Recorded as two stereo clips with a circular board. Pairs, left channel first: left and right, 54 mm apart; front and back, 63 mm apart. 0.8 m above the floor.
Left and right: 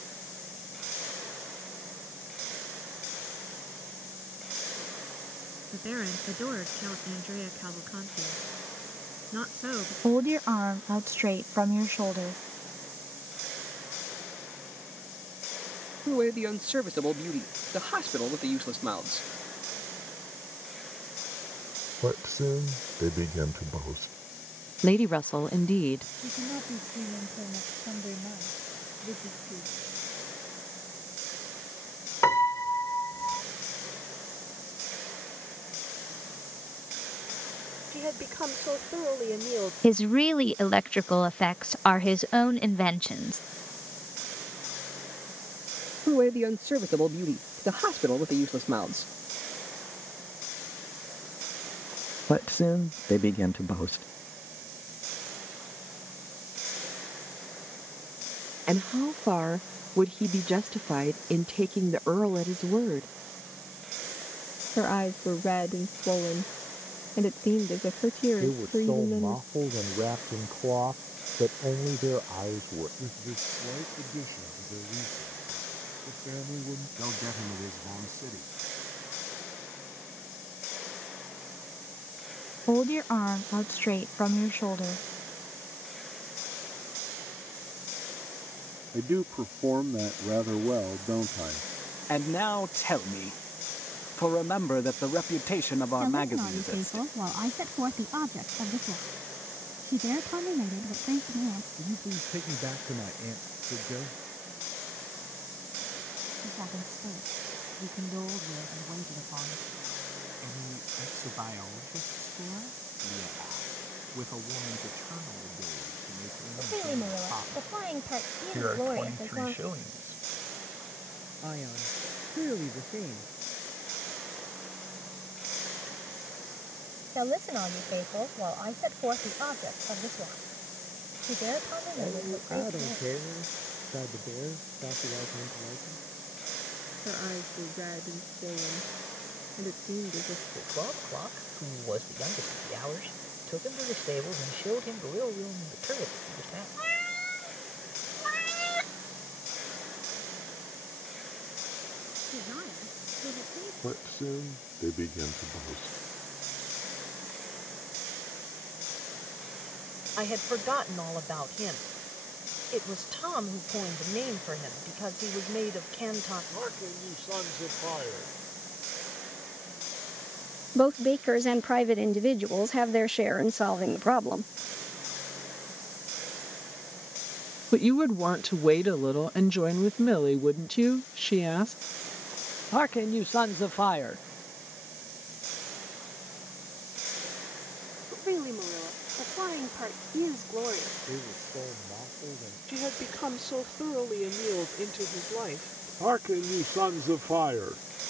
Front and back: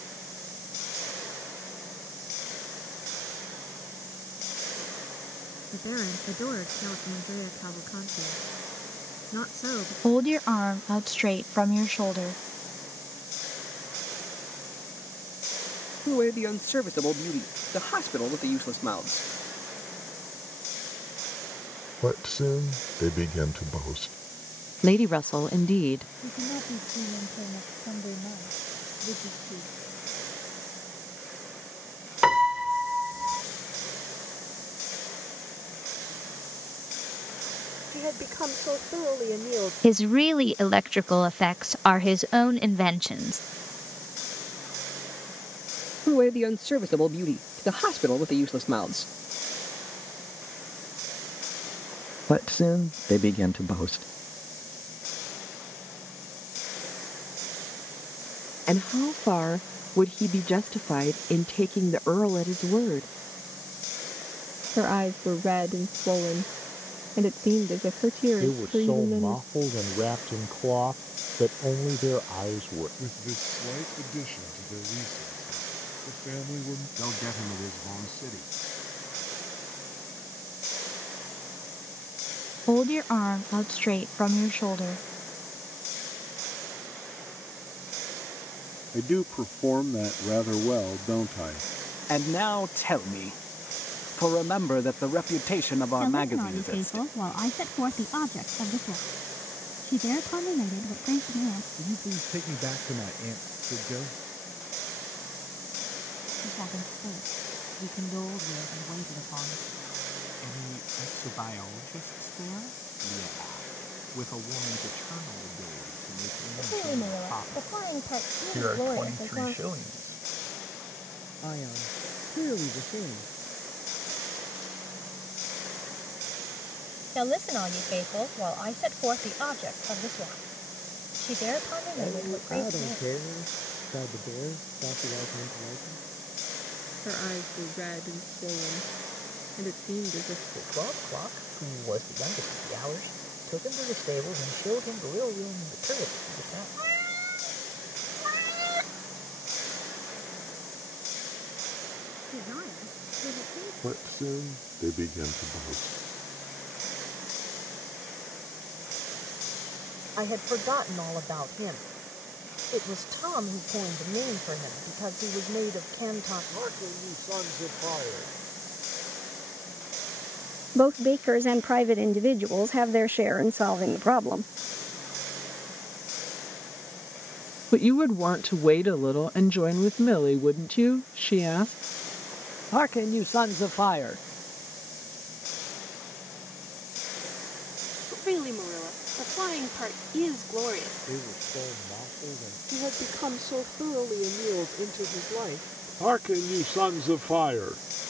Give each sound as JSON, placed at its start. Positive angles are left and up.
{"t": 5.7, "sound": "a woman speaking", "azimuth_deg": -25}
{"t": 10.0, "sound": "a woman speaking", "azimuth_deg": -85}
{"t": 16.1, "sound": "a man speaking", "azimuth_deg": -35}
{"t": 22.0, "sound": "a man speaking", "azimuth_deg": -80}
{"t": 24.8, "sound": "a woman speaking", "azimuth_deg": 50}
{"t": 26.2, "sound": "a woman speaking", "azimuth_deg": -20}
{"t": 32.2, "sound": "a piano", "azimuth_deg": 105}
{"t": 37.9, "sound": "a woman speaking", "azimuth_deg": -135}
{"t": 39.8, "sound": "a woman speaking", "azimuth_deg": 110}
{"t": 46.1, "sound": "a man speaking", "azimuth_deg": -85}
{"t": 52.3, "sound": "a man speaking", "azimuth_deg": 60}
{"t": 58.7, "sound": "a woman speaking", "azimuth_deg": -40}
{"t": 64.8, "sound": "a woman speaking", "azimuth_deg": 135}
{"t": 68.4, "sound": "a man speaking", "azimuth_deg": -105}
{"t": 73.0, "sound": "a man speaking", "azimuth_deg": -75}
{"t": 77.0, "sound": "a man speaking", "azimuth_deg": -65}
{"t": 82.7, "sound": "a woman speaking", "azimuth_deg": 65}
{"t": 88.9, "sound": "a man speaking", "azimuth_deg": -80}
{"t": 92.1, "sound": "a man speaking", "azimuth_deg": 55}
{"t": 96.0, "sound": "a woman speaking", "azimuth_deg": -55}
{"t": 101.8, "sound": "a man speaking", "azimuth_deg": -125}
{"t": 106.4, "sound": "a woman speaking", "azimuth_deg": -60}
{"t": 110.4, "sound": "a man speaking", "azimuth_deg": -55}
{"t": 116.6, "sound": "a woman speaking", "azimuth_deg": -20}
{"t": 118.5, "sound": "a man speaking", "azimuth_deg": -135}
{"t": 121.4, "sound": "a man speaking", "azimuth_deg": -30}
{"t": 127.2, "sound": "a woman speaking", "azimuth_deg": -90}
{"t": 132.0, "sound": "a man speaking", "azimuth_deg": -40}
{"t": 137.1, "sound": "a woman speaking", "azimuth_deg": -80}
{"t": 140.6, "sound": "a man speaking", "azimuth_deg": -150}
{"t": 146.8, "sound": "a cat meowing", "azimuth_deg": 165}
{"t": 152.3, "sound": "a man speaking", "azimuth_deg": -135}
{"t": 153.8, "sound": "a man speaking", "azimuth_deg": 140}
{"t": 160.2, "sound": "a woman speaking", "azimuth_deg": -165}
{"t": 166.5, "sound": "a man speaking", "azimuth_deg": -170}
{"t": 170.8, "sound": "a woman speaking", "azimuth_deg": -165}
{"t": 177.7, "sound": "a woman speaking", "azimuth_deg": 10}
{"t": 182.7, "sound": "a man speaking", "azimuth_deg": 40}
{"t": 188.1, "sound": "a woman speaking", "azimuth_deg": -95}
{"t": 191.1, "sound": "a man speaking", "azimuth_deg": -50}
{"t": 192.7, "sound": "a woman speaking", "azimuth_deg": -175}
{"t": 196.0, "sound": "a man speaking", "azimuth_deg": -110}